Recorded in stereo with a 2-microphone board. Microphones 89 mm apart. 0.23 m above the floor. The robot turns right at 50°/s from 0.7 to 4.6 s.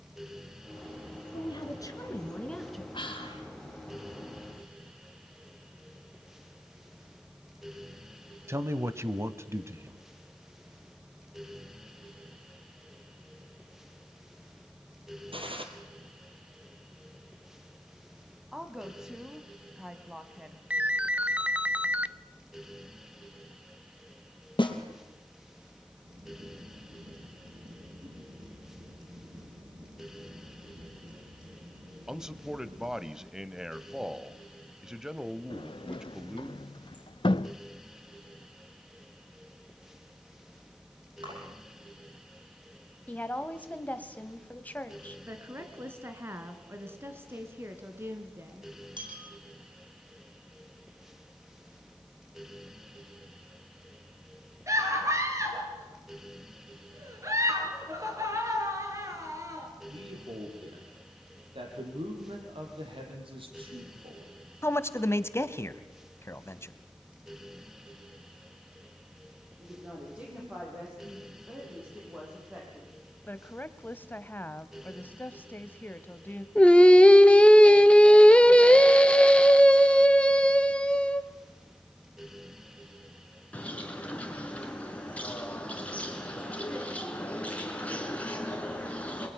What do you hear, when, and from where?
1.3 s a woman speaking: 110° left, 3 m; by 2.8 s 175° right, 3 m
2.9 s whispering: 70° left (ahead or behind), 4.5 m
8.5 s a man speaking: 30° right (ahead or behind), 1.2 m
15.3 s a gunshot: 80° right, 2.5 m
18.5 s a woman speaking: 5° right (ahead or behind), 1.3 m
20.7 s a ringtone: 15° right (ahead or behind), 0.5 m
24.6 s a snare drum: 60° left (ahead or behind), 3 m
26.0 s a crack: 50° right (ahead or behind), 4.5 m
32.1 s a man speaking: 5° right (ahead or behind), 0.9 m
35.5 s a sliding door: 70° left (ahead or behind), 0.5 m
41.2 s a splash: 70° right (ahead or behind), 10 m
43.1 s a woman speaking: 20° left (ahead or behind), 1.4 m
45.3 s a woman speaking: 25° right (ahead or behind), 2.5 m
49.0 s a bell: 60° right (ahead or behind), 9.5 m
54.7 s a scream: 35° right (ahead or behind), 4.5 m
59.9 s a man speaking: 80° right, 6.5 m
64.6 s a man speaking: 30° left (ahead or behind), 1.1 m
69.6 s a woman speaking: 15° right (ahead or behind), 9.5 m
73.3 s a woman speaking: 20° left (ahead or behind), 1.0 m
76.5 s singing: 15° left (ahead or behind), 1.2 m
83.5 s a bird: 15° left (ahead or behind), 3.5 m